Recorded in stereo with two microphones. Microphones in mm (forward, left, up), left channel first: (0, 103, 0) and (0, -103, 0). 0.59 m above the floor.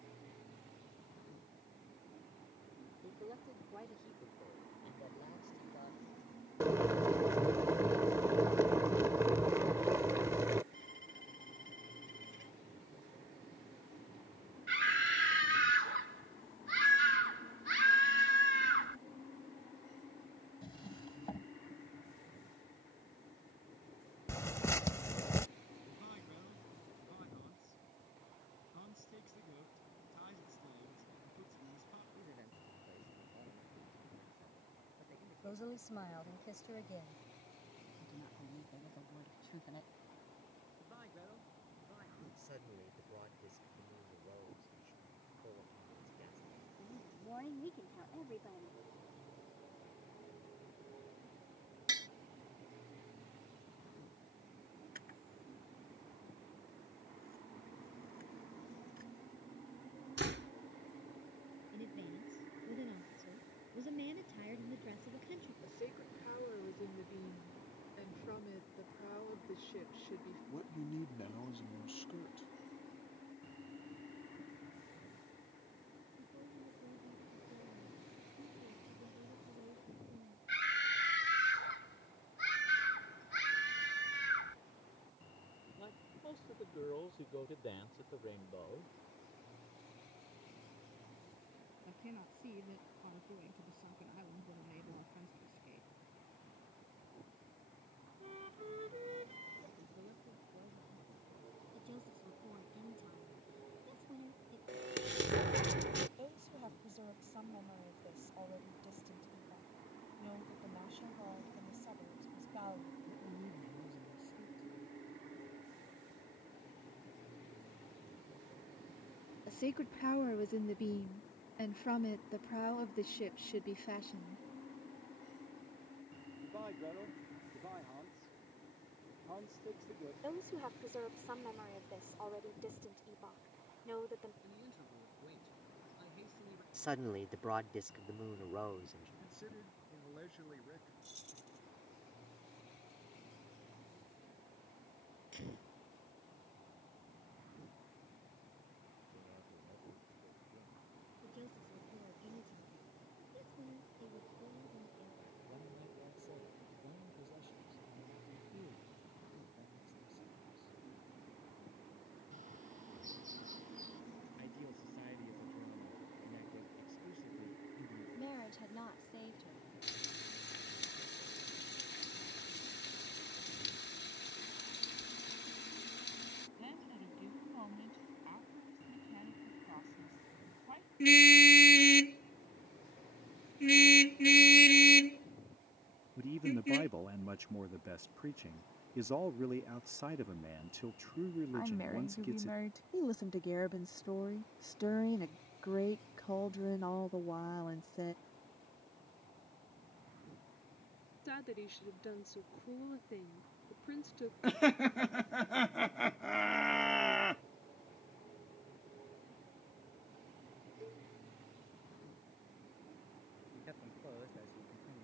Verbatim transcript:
He collected quite a heap of gold, and at last he got... takes the goat, ties its legs, and puts it in his pocket. Rosalie smiled and kissed her again. I do not believe there was a word of truth in it. Goodbye, Gretel. Goodbye, Hans. Suddenly, the broad-disc balloon arose and shone full upon its guest. Warren, we can tell everybody. In advance, with an officer, was a man attired in the dress of a country. A sacred power was in the beam, and from it the prow of the ship should be... What you need now is a new skirt. Before he had learned how to control him, Theseus had been able to raise his hand. Like most of the girls who go to dance at the Rainbow, I cannot see that our going to the sunken island would enable our friends to escape. He collected quite a heap of gold. The Josephs were poor at any time. This winter, it... Those who have preserved some memory of this already distant epoch know that the National Guard from the suburbs was valiant. What we need now is a new skirt. A sacred power was in the beam, and from it the prow of the ship should be fashioned. Goodbye, Gretel. Goodbye, Hans. Hans takes the goat. Those who have preserved some memory of this already distant epoch know that the... In the interval, wait. I hastily... Suddenly, the broad disk of the moon arose and... Considered in a leisurely rec... Soon after, another spoke again. The Josephs were poor at any time, but this winter they were poorer than ever. One might well say that young possessions are not inferior to friends themselves. Ideal society is a drama enacted exclusively in the... Marriage had not saved her. Then at a given moment, after this mechanical process, he quite... But even the Bible, and much more the best preaching, is all really outside of a man till true religion once gets it. He listened to Garabin's story, stirring a great cauldron all the while, and said, sad that he should have done so cruel a thing. The prince took... He kept them closed as he continued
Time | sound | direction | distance
3.0 | a man speaking | 35° right (ahead or behind) | ?
6.6 | boiling | 15° right (ahead or behind) | ?
10.7 | a violin | 70° right (ahead or behind) | ?
14.7 | a scream | 70° right (ahead or behind) | ?
20.6 | a drawer | 25° left (ahead or behind) | ?
24.3 | tearing paper | 15° left (ahead or behind) | ?
25.9 | a man speaking | 75° right (ahead or behind) | ?
32.1 | a man speaking | 55° right (ahead or behind) | ?
35.4 | a woman speaking | 15° left (ahead or behind) | ?
38.0 | a woman speaking | 20° left (ahead or behind) | ?
40.8 | a man speaking | 10° right (ahead or behind) | ?
42.4 | a man speaking | 50° right (ahead or behind) | ?
46.8 | a woman speaking | 10° left (ahead or behind) | ?
51.9 | tapping | 20° right (ahead or behind) | ?
55.0 | a camera shutter | 45° right (ahead or behind) | ?
60.2 | a door slam | 60° right (ahead or behind) | ?
61.7 | a woman speaking | 65° right (ahead or behind) | ?
65.6 | a woman speaking | 60° left (ahead or behind) | ?
70.5 | a man speaking | 30° left (ahead or behind) | ?
76.2 | a woman speaking | 75° right (ahead or behind) | ?
80.5 | a scream | 65° left (ahead or behind) | ?
85.8 | a man speaking | 25° left (ahead or behind) | ?
91.8 | a woman speaking | 45° right (ahead or behind) | ?
98.2 | a flute | 30° right (ahead or behind) | ?
99.8 | a man speaking | 65° right (ahead or behind) | ?
101.7 | a woman speaking | 25° right (ahead or behind) | ?
104.7 | an explosion | 60° right (ahead or behind) | ?
106.2 | a woman speaking | 30° right (ahead or behind) | ?
113.0 | a man speaking | 45° right (ahead or behind) | ?
119.5 | a woman speaking | 45° left (ahead or behind) | ?
126.4 | a man speaking | 15° right (ahead or behind) | ?
130.2 | a woman speaking | 10° right (ahead or behind) | ?
134.4 | a man speaking | 65° right (ahead or behind) | ?
136.7 | a man speaking | 5° right (ahead or behind) | ?
139.2 | a man speaking | 5° right (ahead or behind) | ?
141.0 | keys jangling | 35° right (ahead or behind) | ?
145.3 | a gunshot | 70° right (ahead or behind) | ?
149.1 | a man speaking | 55° right (ahead or behind) | ?
151.2 | a woman speaking | 40° right (ahead or behind) | ?
155.5 | a man speaking | 50° right (ahead or behind) | ?
162.3 | a bird | 40° right (ahead or behind) | ?
164.4 | a man speaking | 80° right | ?
168.2 | a woman speaking | 20° left (ahead or behind) | ?
169.8 | frying | 60° left (ahead or behind) | ?
176.6 | a woman speaking | 35° right (ahead or behind) | ?
181.0 | a car horn | 50° left (ahead or behind) | ?
186.2 | a man speaking | 15° right (ahead or behind) | ?
191.5 | a woman speaking | 15° left (ahead or behind) | ?
192.9 | a woman speaking | 20° left (ahead or behind) | ?
201.2 | a woman speaking | 50° left (ahead or behind) | ?
204.4 | laughter | centre (ahead or behind) | ?
210.8 | a cowbell | 15° right (ahead or behind) | ?
213.6 | a man speaking | 10° right (ahead or behind) | ?